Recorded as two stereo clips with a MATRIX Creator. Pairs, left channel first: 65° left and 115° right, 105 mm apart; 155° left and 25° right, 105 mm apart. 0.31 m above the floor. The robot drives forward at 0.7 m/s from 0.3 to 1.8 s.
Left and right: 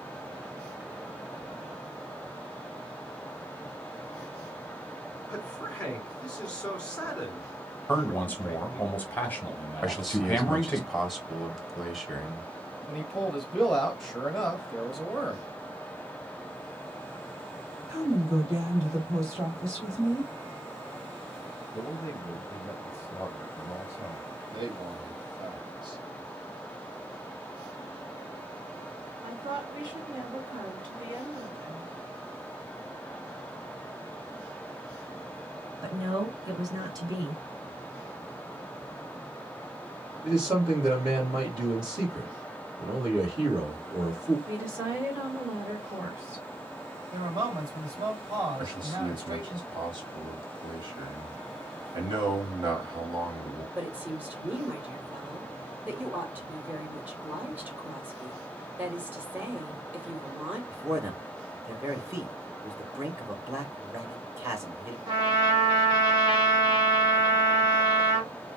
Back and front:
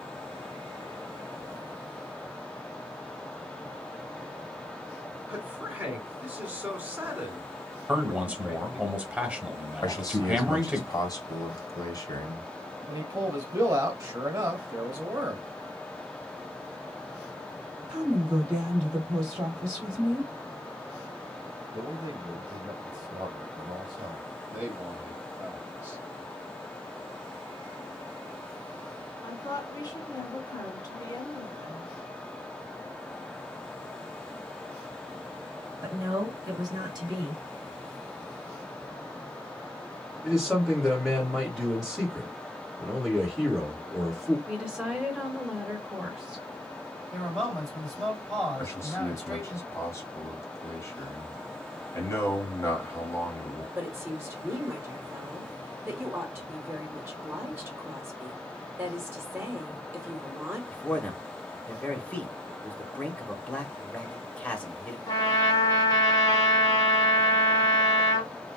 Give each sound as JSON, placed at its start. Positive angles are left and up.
{"t": 5.3, "sound": "a man speaking", "azimuth_deg": 10, "distance_m": 1.6}
{"t": 7.9, "sound": "a man speaking", "azimuth_deg": 25, "distance_m": 0.9}
{"t": 9.8, "sound": "a man speaking", "azimuth_deg": 155, "distance_m": 1.0}
{"t": 12.9, "sound": "a man speaking", "azimuth_deg": -15, "distance_m": 1.3}
{"t": 17.9, "sound": "a woman speaking", "azimuth_deg": -65, "distance_m": 1.7}
{"t": 21.7, "sound": "a man speaking", "azimuth_deg": 10, "distance_m": 1.5}
{"t": 24.5, "sound": "a man speaking", "azimuth_deg": -85, "distance_m": 1.3}
{"t": 29.2, "sound": "a woman speaking", "azimuth_deg": -150, "distance_m": 2.5}
{"t": 35.8, "sound": "a woman speaking", "azimuth_deg": -65, "distance_m": 2.0}
{"t": 40.2, "sound": "a man speaking", "azimuth_deg": -110, "distance_m": 1.4}
{"t": 44.5, "sound": "a woman speaking", "azimuth_deg": -90, "distance_m": 1.4}
{"t": 47.1, "sound": "a man speaking", "azimuth_deg": -115, "distance_m": 1.9}
{"t": 48.6, "sound": "a man speaking", "azimuth_deg": -145, "distance_m": 1.4}
{"t": 53.8, "sound": "a woman speaking", "azimuth_deg": -55, "distance_m": 1.2}
{"t": 60.7, "sound": "a man speaking", "azimuth_deg": -135, "distance_m": 0.9}
{"t": 65.1, "sound": "a trumpet", "azimuth_deg": -150, "distance_m": 2.0}